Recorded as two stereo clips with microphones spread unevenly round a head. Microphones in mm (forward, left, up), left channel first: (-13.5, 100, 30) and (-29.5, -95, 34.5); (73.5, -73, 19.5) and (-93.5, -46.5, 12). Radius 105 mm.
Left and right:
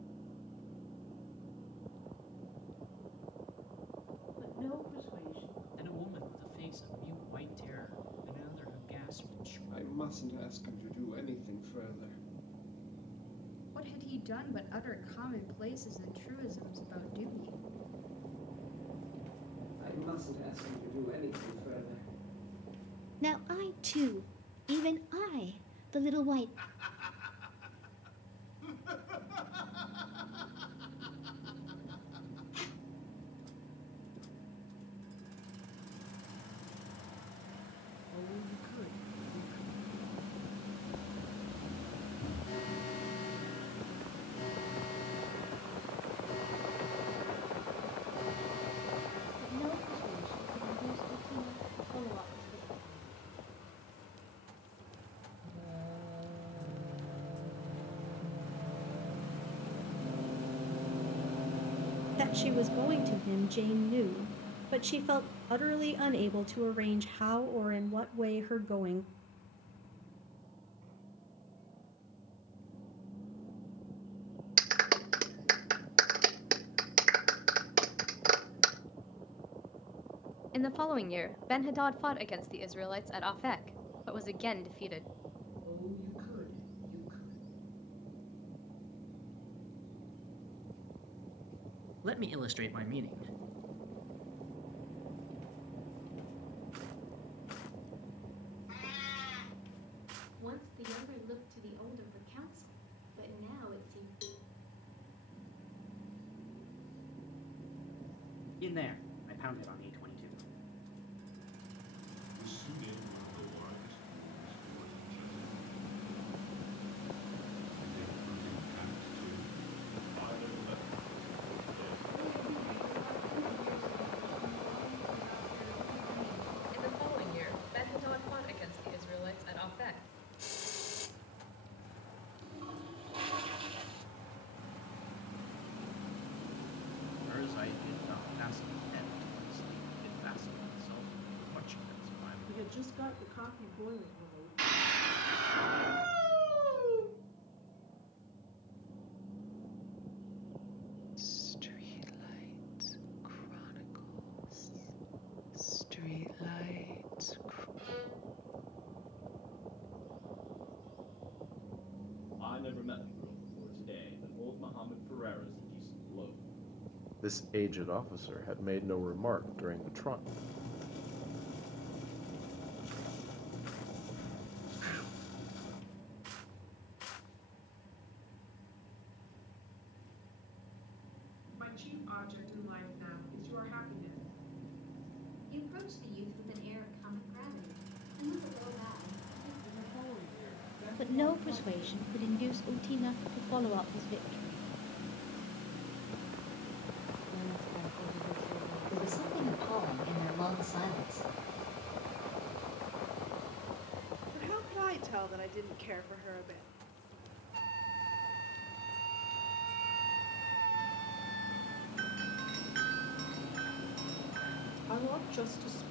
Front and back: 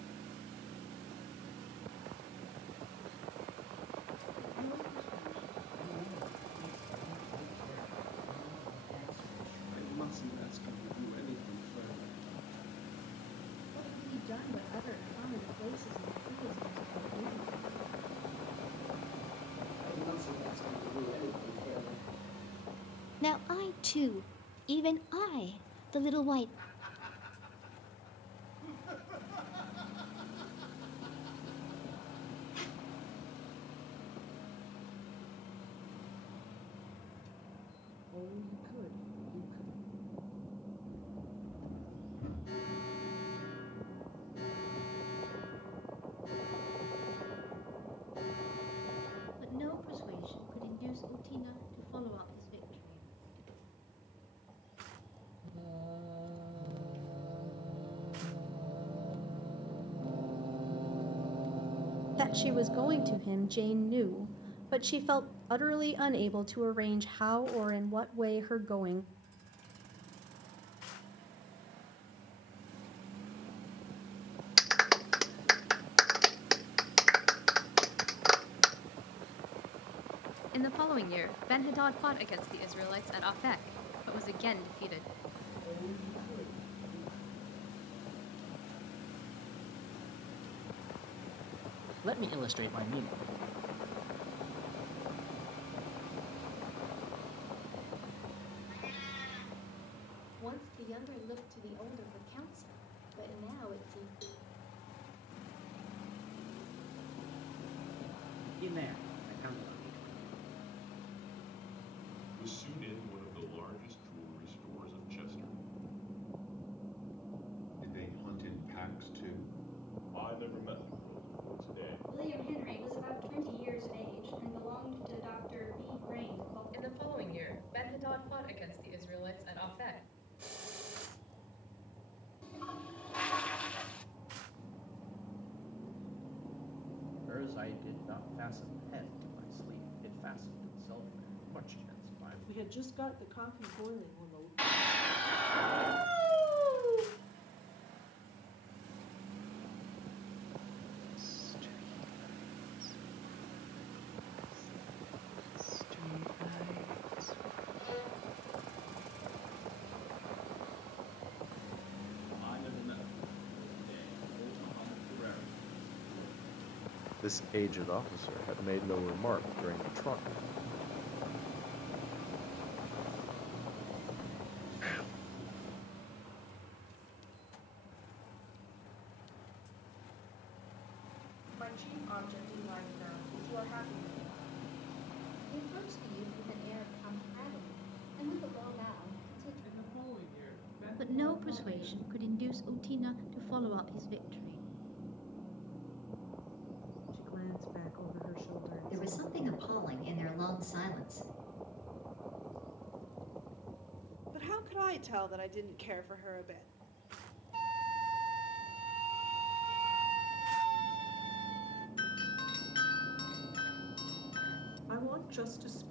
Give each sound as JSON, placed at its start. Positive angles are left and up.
{"t": 4.4, "sound": "a woman speaking", "azimuth_deg": 5, "distance_m": 4.0}
{"t": 5.8, "sound": "a man speaking", "azimuth_deg": 90, "distance_m": 5.0}
{"t": 9.7, "sound": "a man speaking", "azimuth_deg": 20, "distance_m": 3.5}
{"t": 13.8, "sound": "a woman speaking", "azimuth_deg": 55, "distance_m": 2.5}
{"t": 19.8, "sound": "a man speaking", "azimuth_deg": -65, "distance_m": 7.0}
{"t": 23.2, "sound": "a woman speaking", "azimuth_deg": -50, "distance_m": 0.6}
{"t": 26.6, "sound": "laughter", "azimuth_deg": 65, "distance_m": 4.5}
{"t": 32.5, "sound": "tape being pulled", "azimuth_deg": 30, "distance_m": 1.8}
{"t": 38.1, "sound": "a woman speaking", "azimuth_deg": 105, "distance_m": 1.1}
{"t": 40.8, "sound": "running footsteps", "azimuth_deg": 40, "distance_m": 7.5}
{"t": 42.5, "sound": "an alarm", "azimuth_deg": 30, "distance_m": 3.0}
{"t": 49.4, "sound": "a woman speaking", "azimuth_deg": 15, "distance_m": 2.5}
{"t": 55.4, "sound": "singing", "azimuth_deg": -140, "distance_m": 1.0}
{"t": 62.2, "sound": "a woman speaking", "azimuth_deg": -135, "distance_m": 0.7}
{"t": 74.6, "sound": "a clap", "azimuth_deg": -100, "distance_m": 0.5}
{"t": 80.5, "sound": "a woman speaking", "azimuth_deg": 0, "distance_m": 0.5}
{"t": 85.6, "sound": "a woman speaking", "azimuth_deg": -75, "distance_m": 8.5}
{"t": 92.0, "sound": "a man speaking", "azimuth_deg": -125, "distance_m": 0.8}
{"t": 98.7, "sound": "a cat meowing", "azimuth_deg": 55, "distance_m": 6.5}
{"t": 100.4, "sound": "a woman speaking", "azimuth_deg": -75, "distance_m": 4.5}
{"t": 104.2, "sound": "a cowbell", "azimuth_deg": 55, "distance_m": 2.5}
{"t": 108.6, "sound": "a man speaking", "azimuth_deg": 115, "distance_m": 1.4}
{"t": 112.3, "sound": "a man speaking", "azimuth_deg": -100, "distance_m": 7.5}
{"t": 117.8, "sound": "a man speaking", "azimuth_deg": -85, "distance_m": 5.5}
{"t": 120.1, "sound": "a man speaking", "azimuth_deg": -75, "distance_m": 6.5}
{"t": 122.1, "sound": "a woman speaking", "azimuth_deg": -100, "distance_m": 9.5}
{"t": 126.7, "sound": "a woman speaking", "azimuth_deg": 45, "distance_m": 9.0}
{"t": 130.4, "sound": "a hiss", "azimuth_deg": 85, "distance_m": 2.5}
{"t": 132.4, "sound": "a toilet flushing", "azimuth_deg": -80, "distance_m": 0.6}
{"t": 137.3, "sound": "a man speaking", "azimuth_deg": 95, "distance_m": 2.0}
{"t": 142.5, "sound": "a woman speaking", "azimuth_deg": -65, "distance_m": 3.5}
{"t": 144.6, "sound": "a scream", "azimuth_deg": -90, "distance_m": 4.0}
{"t": 151.2, "sound": "whispering", "azimuth_deg": 125, "distance_m": 0.6}
{"t": 157.8, "sound": "a violin", "azimuth_deg": -75, "distance_m": 5.5}
{"t": 162.4, "sound": "a man speaking", "azimuth_deg": 20, "distance_m": 3.0}
{"t": 167.2, "sound": "a man speaking", "azimuth_deg": -45, "distance_m": 0.6}
{"t": 170.3, "sound": "boiling", "azimuth_deg": 90, "distance_m": 4.0}
{"t": 174.8, "sound": "whispering", "azimuth_deg": -95, "distance_m": 1.0}
{"t": 181.6, "sound": "a woman speaking", "azimuth_deg": -85, "distance_m": 9.0}
{"t": 185.5, "sound": "a woman speaking", "azimuth_deg": -80, "distance_m": 8.0}
{"t": 189.6, "sound": "a woman speaking", "azimuth_deg": 25, "distance_m": 3.0}
{"t": 191.0, "sound": "a woman speaking", "azimuth_deg": 140, "distance_m": 0.7}
{"t": 197.1, "sound": "a woman speaking", "azimuth_deg": 20, "distance_m": 0.6}
{"t": 198.9, "sound": "a woman speaking", "azimuth_deg": 20, "distance_m": 5.5}
{"t": 204.3, "sound": "a woman speaking", "azimuth_deg": -140, "distance_m": 1.3}
{"t": 207.5, "sound": "a flute", "azimuth_deg": -130, "distance_m": 1.9}
{"t": 212.0, "sound": "a doorbell", "azimuth_deg": -70, "distance_m": 0.8}
{"t": 214.9, "sound": "a woman speaking", "azimuth_deg": 140, "distance_m": 1.3}